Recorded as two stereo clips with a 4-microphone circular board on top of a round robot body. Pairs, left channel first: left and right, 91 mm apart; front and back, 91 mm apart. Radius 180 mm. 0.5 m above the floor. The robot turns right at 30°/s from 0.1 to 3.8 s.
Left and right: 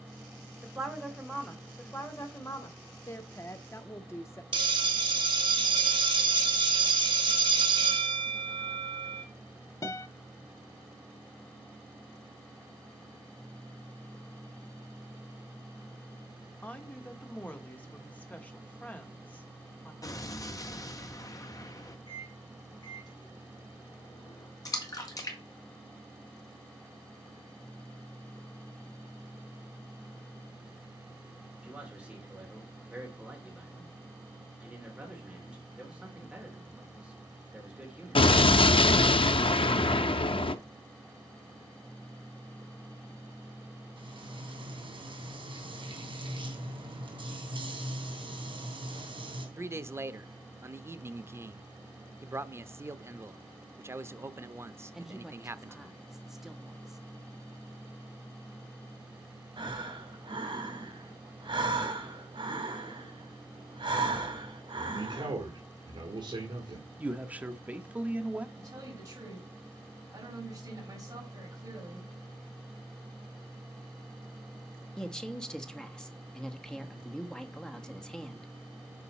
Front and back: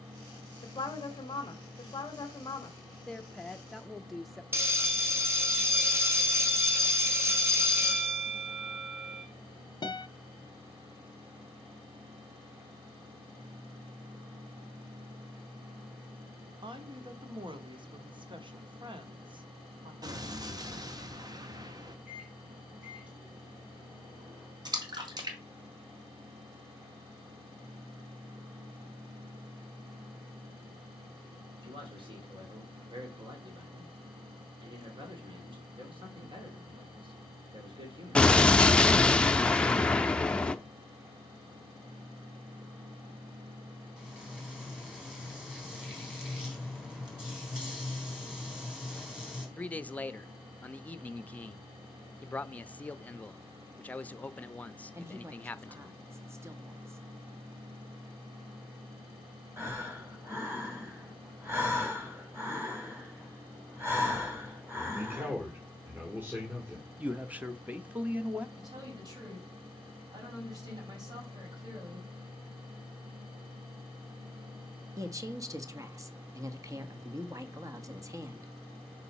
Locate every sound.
0.6 s a woman speaking: 10° right, 2 m; by 2.8 s 55° left, 2 m
3.1 s a woman speaking: 70° left, 0.8 m; by 4.4 s 95° left, 0.8 m
4.5 s a bell: 115° right, 1.3 m
9.8 s a guitar: 45° left, 0.8 m
16.6 s a woman speaking: 160° left, 1.5 m
20.0 s an explosion: 140° left, 1.2 m
22.1 s a microwave: 105° left, 3 m
24.6 s a splash: 140° left, 1.7 m
31.6 s a man speaking: 165° right, 3 m
38.1 s an explosion: 80° left, 0.6 m
44.0 s frying: 100° right, 3 m
49.6 s a man speaking: 60° right, 0.7 m
54.9 s a woman speaking: 170° right, 1.1 m
59.6 s breathing: 115° right, 3 m
64.8 s a man speaking: 115° right, 2 m
67.0 s a man speaking: 135° right, 1.1 m
68.6 s a woman speaking: 145° right, 5 m
75.0 s a woman speaking: 165° left, 1.2 m